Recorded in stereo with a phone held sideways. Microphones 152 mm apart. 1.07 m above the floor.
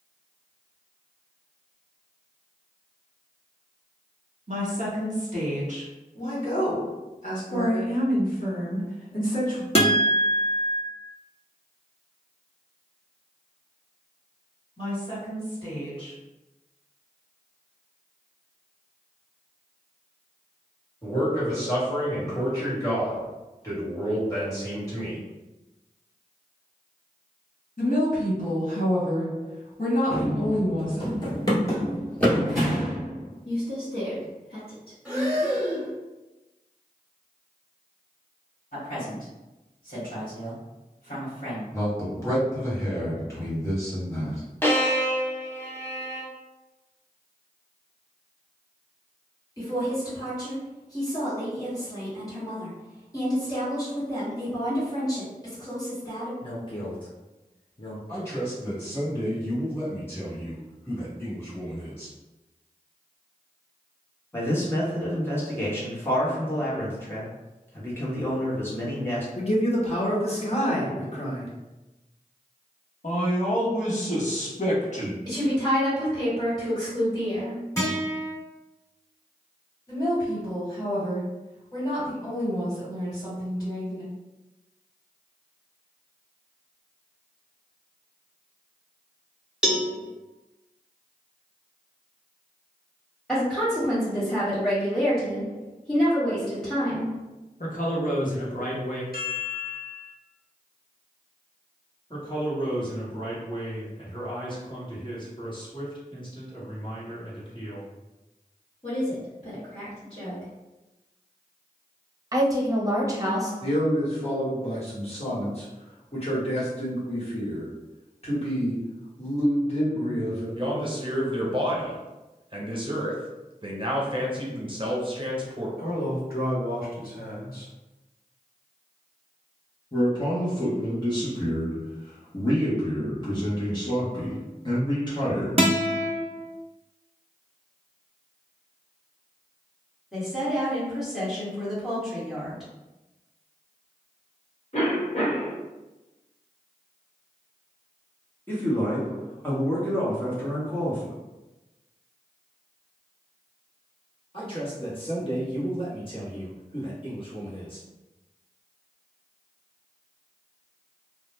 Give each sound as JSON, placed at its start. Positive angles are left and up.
{"t": 4.5, "sound": "a woman speaking", "side_deg": -50, "distance_m": 0.9}
{"t": 6.2, "sound": "a woman speaking", "side_deg": 55, "distance_m": 1.2}
{"t": 7.5, "sound": "a woman speaking", "side_deg": 65, "distance_m": 0.9}
{"t": 9.8, "sound": "a guitar", "side_deg": 40, "distance_m": 1.1}
{"t": 14.8, "sound": "a woman speaking", "side_deg": 35, "distance_m": 1.6}
{"t": 21.0, "sound": "a man speaking", "side_deg": 20, "distance_m": 1.4}
{"t": 27.8, "sound": "a woman speaking", "side_deg": 65, "distance_m": 1.4}
{"t": 30.1, "sound": "running footsteps", "side_deg": 45, "distance_m": 1.4}
{"t": 33.5, "sound": "a woman speaking", "side_deg": 85, "distance_m": 1.3}
{"t": 35.0, "sound": "breathing", "side_deg": -10, "distance_m": 0.9}
{"t": 38.7, "sound": "a man speaking", "side_deg": 60, "distance_m": 1.1}
{"t": 41.7, "sound": "a man speaking", "side_deg": 20, "distance_m": 1.1}
{"t": 44.6, "sound": "a violin", "side_deg": 15, "distance_m": 0.6}
{"t": 49.6, "sound": "a woman speaking", "side_deg": 25, "distance_m": 1.3}
{"t": 56.4, "sound": "a man speaking", "side_deg": 35, "distance_m": 0.6}
{"t": 58.1, "sound": "a man speaking", "side_deg": 15, "distance_m": 1.3}
{"t": 64.3, "sound": "a man speaking", "side_deg": 15, "distance_m": 1.0}
{"t": 69.3, "sound": "a man speaking", "side_deg": 45, "distance_m": 0.7}
{"t": 73.0, "sound": "a man speaking", "side_deg": 55, "distance_m": 0.8}
{"t": 75.2, "sound": "a woman speaking", "side_deg": 25, "distance_m": 1.5}
{"t": 77.8, "sound": "a guitar", "side_deg": 20, "distance_m": 1.5}
{"t": 79.9, "sound": "a woman speaking", "side_deg": 25, "distance_m": 1.6}
{"t": 89.6, "sound": "a cowbell", "side_deg": -5, "distance_m": 0.5}
{"t": 93.3, "sound": "a woman speaking", "side_deg": 10, "distance_m": 1.2}
{"t": 97.6, "sound": "a man speaking", "side_deg": 60, "distance_m": 0.8}
{"t": 99.1, "sound": "a chime", "side_deg": 80, "distance_m": 0.7}
{"t": 102.1, "sound": "a man speaking", "side_deg": 30, "distance_m": 1.1}
{"t": 108.8, "sound": "a woman speaking", "side_deg": 40, "distance_m": 1.3}
{"t": 112.3, "sound": "a woman speaking", "side_deg": -20, "distance_m": 0.6}
{"t": 113.6, "sound": "a man speaking", "side_deg": 45, "distance_m": 1.2}
{"t": 120.5, "sound": "a man speaking", "side_deg": -35, "distance_m": 0.6}
{"t": 125.8, "sound": "a man speaking", "side_deg": 80, "distance_m": 0.8}
{"t": 129.9, "sound": "a man speaking", "side_deg": 30, "distance_m": 0.7}
{"t": 135.6, "sound": "a guitar", "side_deg": -40, "distance_m": 0.6}
{"t": 140.1, "sound": "a woman speaking", "side_deg": 0, "distance_m": 1.0}
{"t": 144.7, "sound": "a cough", "side_deg": 45, "distance_m": 1.3}
{"t": 148.5, "sound": "a man speaking", "side_deg": 15, "distance_m": 0.9}
{"t": 154.3, "sound": "a man speaking", "side_deg": 35, "distance_m": 1.0}